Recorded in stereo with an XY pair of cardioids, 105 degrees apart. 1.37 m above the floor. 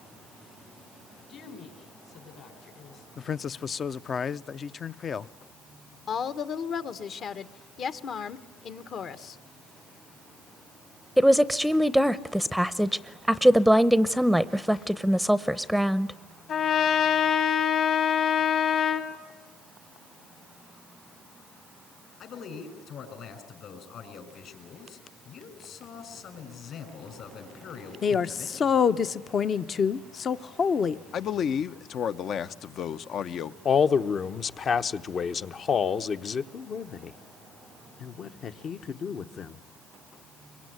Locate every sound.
1.3 s a woman speaking: 65° left, 4.5 m
3.2 s a man speaking: 45° left, 0.7 m
6.1 s a woman speaking: 60° left, 1.4 m
11.2 s a woman speaking: straight ahead, 0.7 m
16.5 s a trumpet: 65° left, 3.5 m
22.2 s a man speaking: 65° left, 5.5 m
28.0 s a woman speaking: 45° left, 0.8 m
31.1 s a man speaking: 60° left, 0.8 m
33.6 s a man speaking: 50° left, 1.0 m
36.5 s a man speaking: 55° left, 1.1 m